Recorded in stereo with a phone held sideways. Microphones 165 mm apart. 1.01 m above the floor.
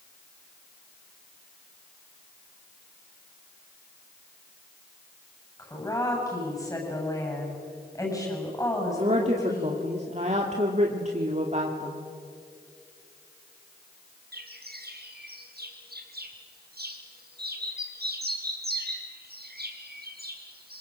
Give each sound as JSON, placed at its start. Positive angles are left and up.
{"t": 5.6, "sound": "a woman speaking", "side_deg": 20, "distance_m": 7.5}
{"t": 9.0, "sound": "a woman speaking", "side_deg": -45, "distance_m": 2.0}
{"t": 14.3, "sound": "a bird", "side_deg": -70, "distance_m": 3.0}